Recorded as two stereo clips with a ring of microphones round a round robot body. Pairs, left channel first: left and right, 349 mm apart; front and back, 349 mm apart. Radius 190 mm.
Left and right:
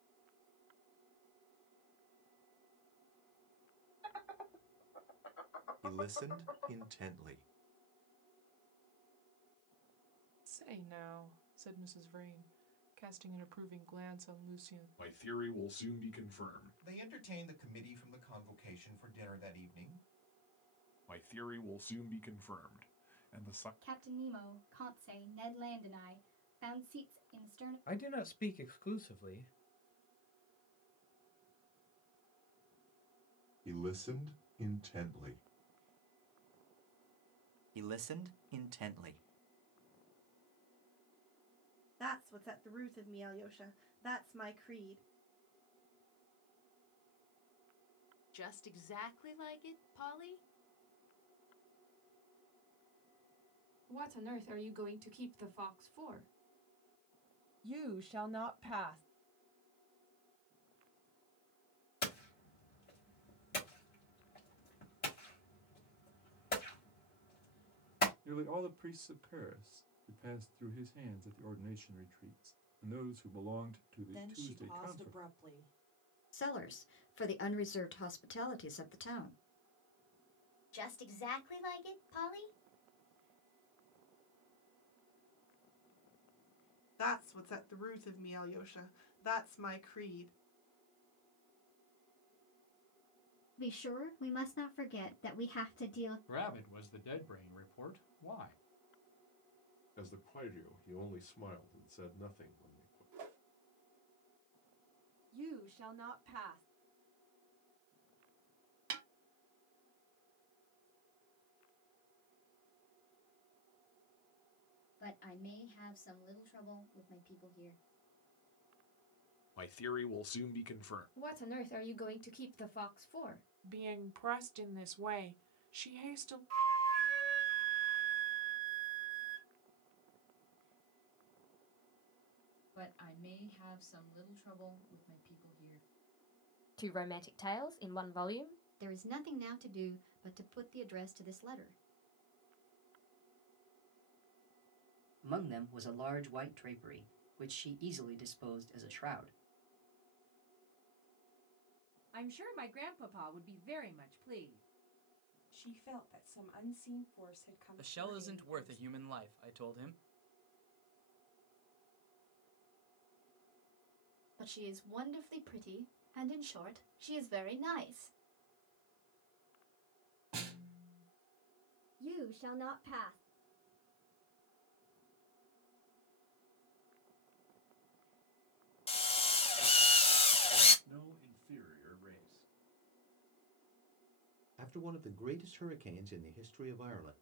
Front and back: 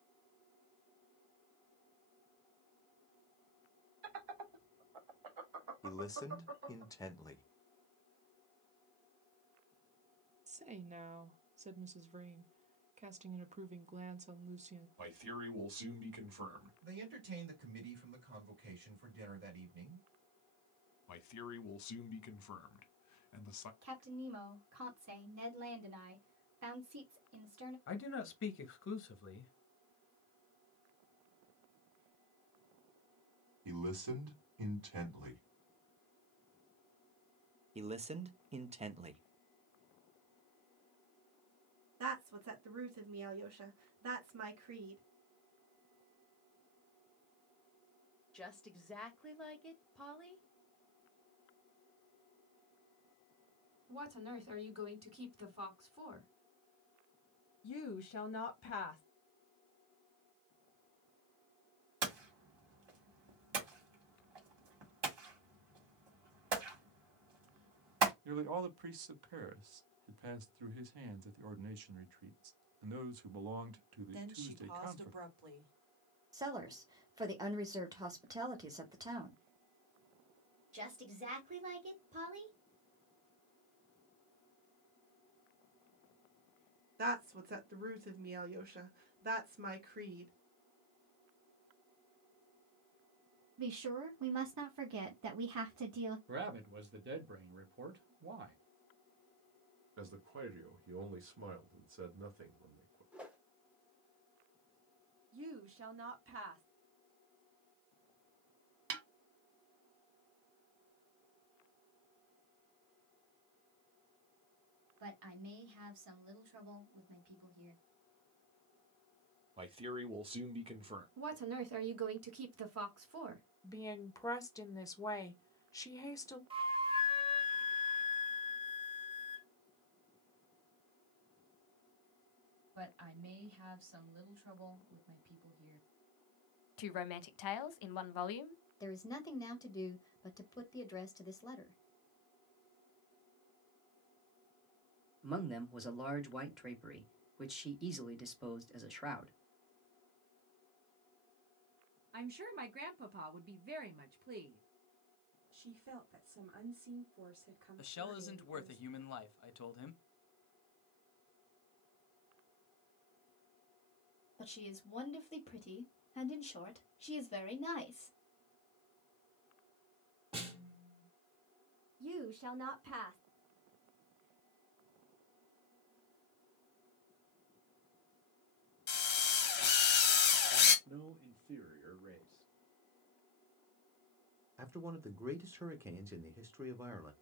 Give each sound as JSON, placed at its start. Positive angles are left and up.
{"t": 4.0, "sound": "laughter", "azimuth_deg": -170, "distance_m": 1.2}
{"t": 5.8, "sound": "a man speaking", "azimuth_deg": -75, "distance_m": 0.7}
{"t": 10.5, "sound": "a woman speaking", "azimuth_deg": -110, "distance_m": 0.8}
{"t": 15.0, "sound": "a man speaking", "azimuth_deg": 150, "distance_m": 1.7}
{"t": 16.8, "sound": "a man speaking", "azimuth_deg": 120, "distance_m": 1.6}
{"t": 21.1, "sound": "a man speaking", "azimuth_deg": 5, "distance_m": 0.7}
{"t": 23.8, "sound": "a woman speaking", "azimuth_deg": -140, "distance_m": 1.3}
{"t": 27.9, "sound": "a man speaking", "azimuth_deg": 35, "distance_m": 0.6}
{"t": 33.6, "sound": "a man speaking", "azimuth_deg": -165, "distance_m": 1.2}
{"t": 37.8, "sound": "a man speaking", "azimuth_deg": -110, "distance_m": 0.7}
{"t": 42.0, "sound": "a woman speaking", "azimuth_deg": 180, "distance_m": 0.9}
{"t": 48.3, "sound": "a woman speaking", "azimuth_deg": 90, "distance_m": 0.7}
{"t": 53.9, "sound": "a woman speaking", "azimuth_deg": -105, "distance_m": 2.0}
{"t": 57.6, "sound": "a woman speaking", "azimuth_deg": -20, "distance_m": 0.7}
{"t": 62.0, "sound": "hammering", "azimuth_deg": 160, "distance_m": 1.7}
{"t": 68.2, "sound": "a man speaking", "azimuth_deg": -160, "distance_m": 0.9}
{"t": 74.1, "sound": "a woman speaking", "azimuth_deg": -170, "distance_m": 1.2}
{"t": 76.3, "sound": "a woman speaking", "azimuth_deg": 110, "distance_m": 0.8}
{"t": 80.7, "sound": "a woman speaking", "azimuth_deg": 110, "distance_m": 1.4}
{"t": 87.0, "sound": "a woman speaking", "azimuth_deg": 120, "distance_m": 0.9}
{"t": 93.6, "sound": "a woman speaking", "azimuth_deg": 145, "distance_m": 0.7}
{"t": 96.3, "sound": "a man speaking", "azimuth_deg": 125, "distance_m": 0.8}
{"t": 100.0, "sound": "a man speaking", "azimuth_deg": 150, "distance_m": 1.0}
{"t": 103.1, "sound": "a whoosh", "azimuth_deg": -95, "distance_m": 0.9}
{"t": 105.3, "sound": "a woman speaking", "azimuth_deg": -135, "distance_m": 1.3}
{"t": 108.9, "sound": "a snare drum", "azimuth_deg": -140, "distance_m": 0.9}
{"t": 115.0, "sound": "a woman speaking", "azimuth_deg": 155, "distance_m": 1.5}
{"t": 119.6, "sound": "a man speaking", "azimuth_deg": 110, "distance_m": 0.6}
{"t": 121.2, "sound": "a woman speaking", "azimuth_deg": 150, "distance_m": 1.1}
{"t": 123.6, "sound": "a woman speaking", "azimuth_deg": -80, "distance_m": 0.9}
{"t": 126.5, "sound": "a flute", "azimuth_deg": -110, "distance_m": 1.0}
{"t": 132.8, "sound": "a woman speaking", "azimuth_deg": 135, "distance_m": 1.8}
{"t": 136.8, "sound": "a woman speaking", "azimuth_deg": 10, "distance_m": 0.6}
{"t": 138.8, "sound": "a woman speaking", "azimuth_deg": -75, "distance_m": 1.2}
{"t": 145.2, "sound": "a man speaking", "azimuth_deg": -90, "distance_m": 1.4}
{"t": 152.1, "sound": "a woman speaking", "azimuth_deg": -135, "distance_m": 0.7}
{"t": 155.5, "sound": "a woman speaking", "azimuth_deg": 130, "distance_m": 1.6}
{"t": 157.8, "sound": "a man speaking", "azimuth_deg": -45, "distance_m": 0.7}
{"t": 164.4, "sound": "a woman speaking", "azimuth_deg": -70, "distance_m": 1.3}
{"t": 170.3, "sound": "a snare drum", "azimuth_deg": -105, "distance_m": 1.7}
{"t": 172.0, "sound": "a woman speaking", "azimuth_deg": -140, "distance_m": 1.1}
{"t": 178.9, "sound": "a drill", "azimuth_deg": 30, "distance_m": 0.7}
{"t": 180.8, "sound": "a man speaking", "azimuth_deg": -100, "distance_m": 1.3}
{"t": 184.6, "sound": "a man speaking", "azimuth_deg": -110, "distance_m": 0.8}